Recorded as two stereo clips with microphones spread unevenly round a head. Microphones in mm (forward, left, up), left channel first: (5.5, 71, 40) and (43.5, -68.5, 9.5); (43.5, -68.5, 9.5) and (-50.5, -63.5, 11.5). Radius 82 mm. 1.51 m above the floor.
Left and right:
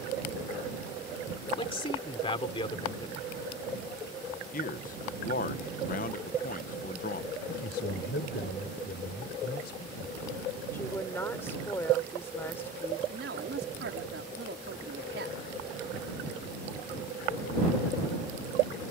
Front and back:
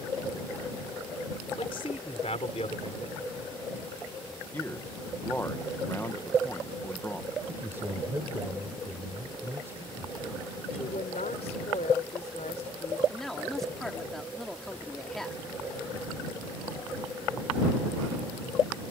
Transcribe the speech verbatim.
Let's see if we babbled the other one. Ears, large, round at the point, or drawn. So you would not spoil these last two. No, I must part with that little company I have.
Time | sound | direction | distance
1.5 | a man speaking | 50° left | ?
4.5 | a man speaking | 75° left | ?
7.5 | a man speaking | 100° left | ?
10.7 | a woman speaking | 30° left | ?
13.1 | a man speaking | 90° right | ?